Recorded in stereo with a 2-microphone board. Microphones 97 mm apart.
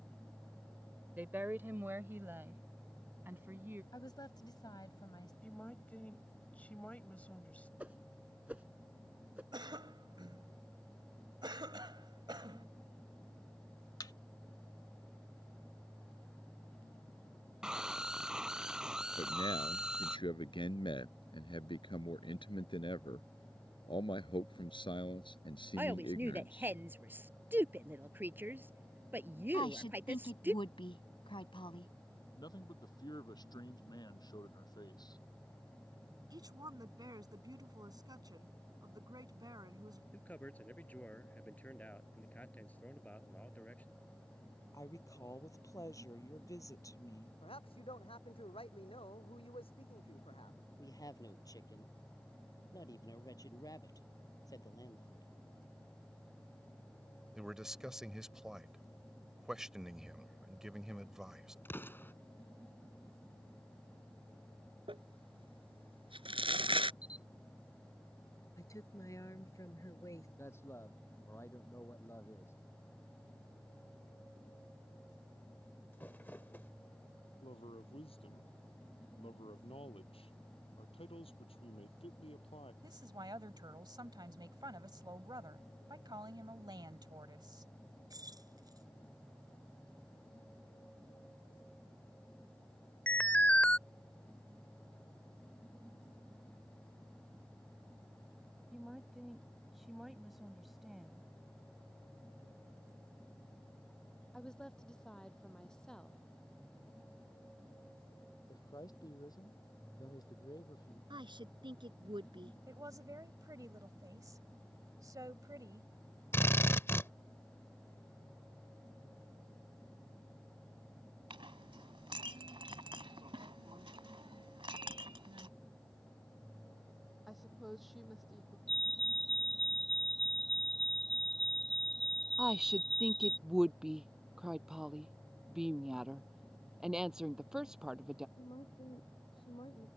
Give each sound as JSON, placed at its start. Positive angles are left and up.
{"t": 1.2, "sound": "a woman speaking", "side_deg": -20}
{"t": 3.9, "sound": "a woman speaking", "side_deg": 45}
{"t": 5.4, "sound": "a woman speaking", "side_deg": 15}
{"t": 7.8, "sound": "a whoosh", "side_deg": -15}
{"t": 9.5, "sound": "a cough", "side_deg": -50}
{"t": 14.0, "sound": "a thud", "side_deg": 40}
{"t": 17.6, "sound": "a scream", "side_deg": -5}
{"t": 19.2, "sound": "a man speaking", "side_deg": 55}
{"t": 25.8, "sound": "a woman speaking", "side_deg": -20}
{"t": 29.5, "sound": "a woman speaking", "side_deg": 60}
{"t": 32.3, "sound": "a man speaking", "side_deg": 45}
{"t": 36.3, "sound": "a woman speaking", "side_deg": -45}
{"t": 40.1, "sound": "a man speaking", "side_deg": 15}
{"t": 44.7, "sound": "a woman speaking", "side_deg": 35}
{"t": 47.4, "sound": "a man speaking", "side_deg": 70}
{"t": 50.8, "sound": "a woman speaking", "side_deg": 40}
{"t": 57.4, "sound": "a man speaking", "side_deg": -5}
{"t": 61.6, "sound": "an explosion", "side_deg": 25}
{"t": 64.9, "sound": "crumpling", "side_deg": -65}
{"t": 67.0, "sound": "a camera shutter", "side_deg": -10}
{"t": 68.6, "sound": "a woman speaking", "side_deg": 35}
{"t": 70.4, "sound": "a man speaking", "side_deg": 25}
{"t": 75.9, "sound": "crumpling", "side_deg": 20}
{"t": 77.4, "sound": "a man speaking", "side_deg": 75}
{"t": 82.8, "sound": "a woman speaking", "side_deg": -45}
{"t": 88.1, "sound": "keys jangling", "side_deg": -40}
{"t": 93.1, "sound": "an alarm", "side_deg": 15}
{"t": 98.7, "sound": "a woman speaking", "side_deg": 0}
{"t": 104.3, "sound": "a woman speaking", "side_deg": 5}
{"t": 108.5, "sound": "a man speaking", "side_deg": 40}
{"t": 111.1, "sound": "a woman speaking", "side_deg": -55}
{"t": 112.7, "sound": "a woman speaking", "side_deg": -40}
{"t": 116.3, "sound": "a drill", "side_deg": 25}
{"t": 121.3, "sound": "a clink", "side_deg": -65}
{"t": 127.3, "sound": "a woman speaking", "side_deg": 0}
{"t": 128.7, "sound": "a fire alarm", "side_deg": 5}
{"t": 132.4, "sound": "a woman speaking", "side_deg": -5}
{"t": 138.4, "sound": "a woman speaking", "side_deg": 60}